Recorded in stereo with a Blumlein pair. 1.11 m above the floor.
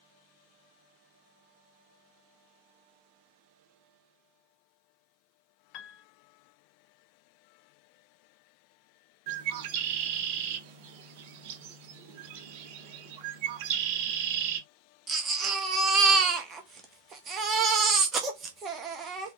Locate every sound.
5.7 s a piano: 40° left, 0.6 m
9.3 s a bird: 45° right, 0.9 m
15.1 s a baby crying: 25° right, 1.2 m